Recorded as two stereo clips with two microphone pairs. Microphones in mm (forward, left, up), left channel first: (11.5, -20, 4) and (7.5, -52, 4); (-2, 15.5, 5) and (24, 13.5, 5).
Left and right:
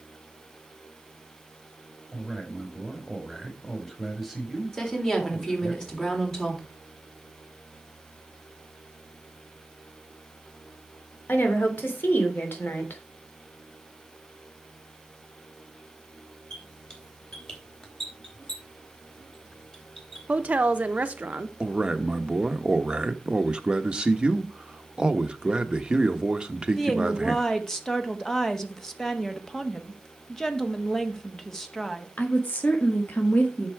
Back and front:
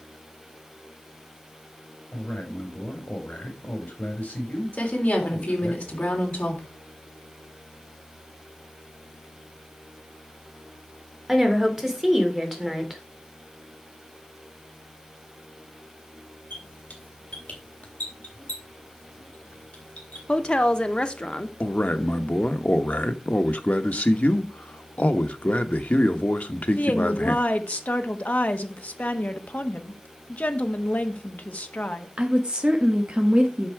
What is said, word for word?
All right, my boy. All right. Always glad to see you. Set in the oven a few minutes to brown on top. I never hoped to see you here tonight. Hotels and restaurants. All right, my boy. All right. Always glad to see you. Always glad to hear your voice and take you by the hand. Seeing the wide, startled eyes of the Spaniard upon him, the gentleman lengthened his stride. I would certainly come with you.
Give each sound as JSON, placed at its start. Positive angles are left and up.
{"t": 2.1, "sound": "a man speaking", "azimuth_deg": 165, "distance_m": 3.5}
{"t": 4.7, "sound": "a woman speaking", "azimuth_deg": 150, "distance_m": 3.5}
{"t": 11.3, "sound": "a woman speaking", "azimuth_deg": 80, "distance_m": 3.0}
{"t": 16.5, "sound": "a squeak", "azimuth_deg": 150, "distance_m": 3.5}
{"t": 20.3, "sound": "a woman speaking", "azimuth_deg": -135, "distance_m": 1.0}
{"t": 21.6, "sound": "a man speaking", "azimuth_deg": -160, "distance_m": 1.1}
{"t": 26.8, "sound": "a woman speaking", "azimuth_deg": 160, "distance_m": 1.3}
{"t": 32.2, "sound": "a woman speaking", "azimuth_deg": 50, "distance_m": 1.5}